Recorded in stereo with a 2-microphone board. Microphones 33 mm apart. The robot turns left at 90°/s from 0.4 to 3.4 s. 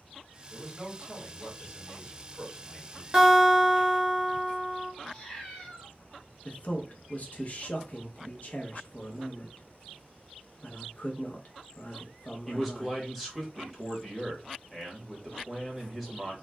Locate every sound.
0.5 s a man speaking: 15° left, 1.4 m; by 3.0 s 145° left, 1.4 m
3.1 s a guitar: 20° right (ahead or behind), 1.0 m; by 4.9 s 10° right (ahead or behind), 1.0 m
5.1 s a cat meowing: 25° left (ahead or behind), 1.1 m
6.5 s a man speaking: 45° left (ahead or behind), 0.8 m
12.5 s a man speaking: centre (ahead or behind), 1.1 m